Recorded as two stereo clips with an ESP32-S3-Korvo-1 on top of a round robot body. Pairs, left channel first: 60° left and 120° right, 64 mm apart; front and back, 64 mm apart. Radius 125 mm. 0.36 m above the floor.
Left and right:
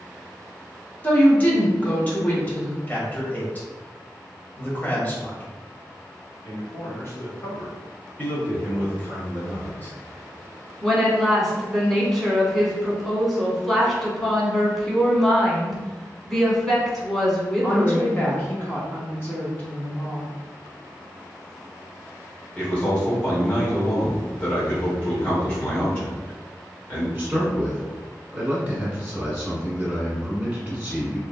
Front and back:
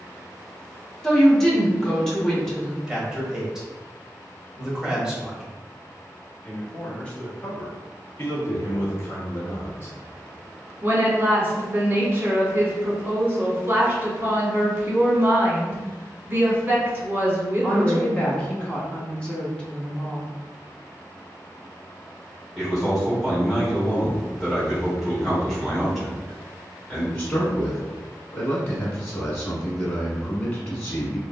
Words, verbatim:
So you didn't go to Winton? Chapter eight. The Crab Spot. In the corner stood a cupboard. He looked at him with kindling eyes. When at last the nature of his proposal flashed upon her pure mind, the effect was withering. On his way back, he caught unobserved in the mall. It was also by night alone that I could hope to accomplish my object. And to start with, I'd like to emphasize something that I am permitted to see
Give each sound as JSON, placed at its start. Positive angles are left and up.
{"t": 1.0, "sound": "a woman speaking", "azimuth_deg": 75, "distance_m": 1.3}
{"t": 2.9, "sound": "a man speaking", "azimuth_deg": 105, "distance_m": 1.3}
{"t": 6.4, "sound": "a man speaking", "azimuth_deg": 60, "distance_m": 1.7}
{"t": 8.2, "sound": "a man speaking", "azimuth_deg": 15, "distance_m": 1.6}
{"t": 10.8, "sound": "a woman speaking", "azimuth_deg": 140, "distance_m": 1.3}
{"t": 17.6, "sound": "a woman speaking", "azimuth_deg": 55, "distance_m": 1.3}
{"t": 22.6, "sound": "a man speaking", "azimuth_deg": 85, "distance_m": 1.4}
{"t": 27.1, "sound": "a man speaking", "azimuth_deg": -55, "distance_m": 1.3}